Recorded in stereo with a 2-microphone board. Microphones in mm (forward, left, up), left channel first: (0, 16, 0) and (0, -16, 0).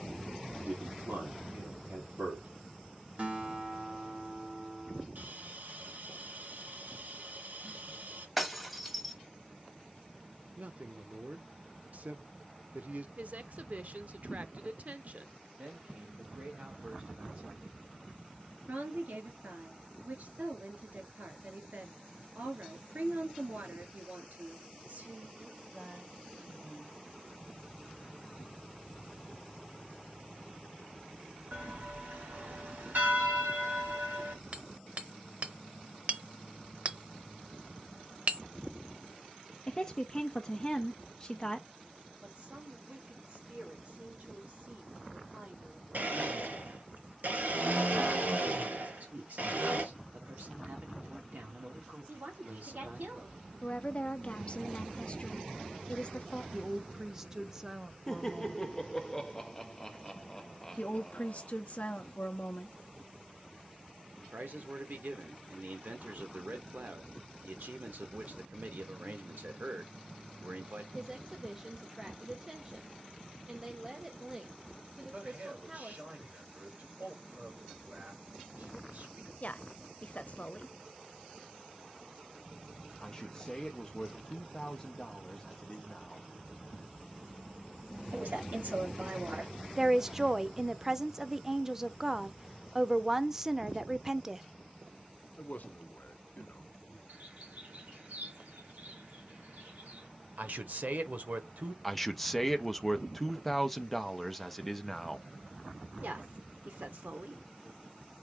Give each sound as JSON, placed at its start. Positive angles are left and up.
{"t": 0.7, "sound": "a man speaking", "side_deg": -70, "distance_m": 3.0}
{"t": 3.2, "sound": "a guitar", "side_deg": -45, "distance_m": 1.4}
{"t": 5.2, "sound": "a hiss", "side_deg": -70, "distance_m": 3.0}
{"t": 8.4, "sound": "breaking glass", "side_deg": 0, "distance_m": 1.3}
{"t": 10.6, "sound": "a man speaking", "side_deg": -55, "distance_m": 0.6}
{"t": 13.2, "sound": "a woman speaking", "side_deg": -50, "distance_m": 0.6}
{"t": 15.6, "sound": "a man speaking", "side_deg": -50, "distance_m": 1.4}
{"t": 18.7, "sound": "a woman speaking", "side_deg": -65, "distance_m": 2.0}
{"t": 24.9, "sound": "a woman speaking", "side_deg": -65, "distance_m": 3.5}
{"t": 31.5, "sound": "a bell", "side_deg": -70, "distance_m": 3.0}
{"t": 34.5, "sound": "hammering", "side_deg": -45, "distance_m": 0.7}
{"t": 39.7, "sound": "a woman speaking", "side_deg": 20, "distance_m": 0.6}
{"t": 42.2, "sound": "a woman speaking", "side_deg": -55, "distance_m": 2.5}
{"t": 45.9, "sound": "a blender", "side_deg": -70, "distance_m": 2.5}
{"t": 48.9, "sound": "a man speaking", "side_deg": -75, "distance_m": 2.5}
{"t": 52.1, "sound": "a woman speaking", "side_deg": -75, "distance_m": 3.0}
{"t": 53.6, "sound": "a woman speaking", "side_deg": 35, "distance_m": 0.8}
{"t": 56.5, "sound": "a woman speaking", "side_deg": -15, "distance_m": 0.6}
{"t": 58.1, "sound": "laughter", "side_deg": 10, "distance_m": 1.0}
{"t": 60.8, "sound": "a woman speaking", "side_deg": 50, "distance_m": 0.7}
{"t": 64.3, "sound": "a man speaking", "side_deg": -80, "distance_m": 1.2}
{"t": 70.9, "sound": "a woman speaking", "side_deg": -15, "distance_m": 0.8}
{"t": 75.1, "sound": "a man speaking", "side_deg": -80, "distance_m": 3.5}
{"t": 79.4, "sound": "a woman speaking", "side_deg": 50, "distance_m": 0.6}
{"t": 83.0, "sound": "a man speaking", "side_deg": 20, "distance_m": 0.7}
{"t": 88.1, "sound": "a woman speaking", "side_deg": -75, "distance_m": 2.5}
{"t": 89.8, "sound": "a woman speaking", "side_deg": -15, "distance_m": 0.5}
{"t": 95.4, "sound": "a man speaking", "side_deg": 60, "distance_m": 0.9}
{"t": 97.1, "sound": "a bird", "side_deg": -60, "distance_m": 3.5}
{"t": 100.4, "sound": "a man speaking", "side_deg": -65, "distance_m": 1.0}
{"t": 101.8, "sound": "a man speaking", "side_deg": 5, "distance_m": 0.7}
{"t": 106.0, "sound": "a woman speaking", "side_deg": -80, "distance_m": 1.0}